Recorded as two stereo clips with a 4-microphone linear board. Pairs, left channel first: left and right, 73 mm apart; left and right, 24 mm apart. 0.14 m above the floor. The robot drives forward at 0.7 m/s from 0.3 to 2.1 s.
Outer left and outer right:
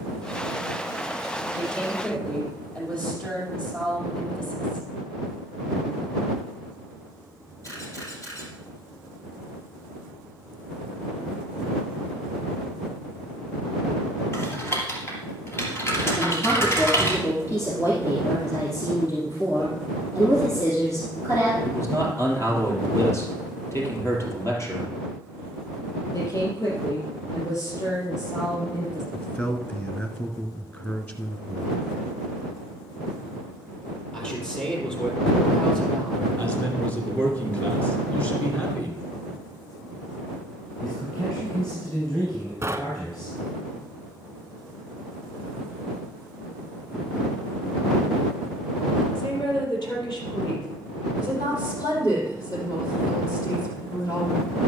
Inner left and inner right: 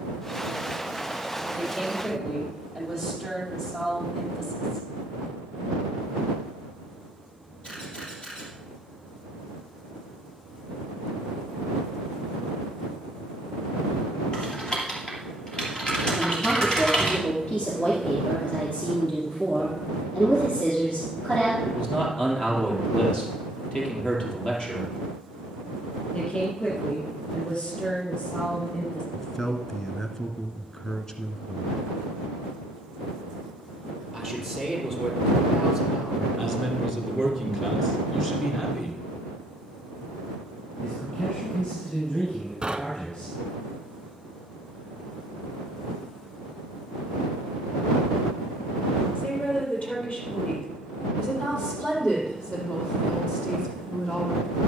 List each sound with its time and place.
1.6 s a woman speaking: 25° left (ahead or behind), 4.5 m; by 4.9 s 20° left (ahead or behind), 5 m
7.6 s a camera shutter: 45° left (ahead or behind), 4 m
14.3 s typing on a keyboard: 35° left (ahead or behind), 2.5 m
16.2 s a woman speaking: 55° left (ahead or behind), 3.5 m
21.6 s a man speaking: 40° left (ahead or behind), 3.5 m
26.1 s a woman speaking: 45° left (ahead or behind), 5.5 m
29.1 s a man speaking: 25° left (ahead or behind), 1.5 m
34.1 s a man speaking: 15° left (ahead or behind), 3.5 m
36.4 s a man speaking: 20° left (ahead or behind), 2.5 m
40.8 s a man speaking: 50° left (ahead or behind), 3 m
42.6 s knocking: 30° right (ahead or behind), 0.9 m
49.1 s a woman speaking: 70° left (ahead or behind), 4.5 m
51.2 s a woman speaking: 55° left (ahead or behind), 5 m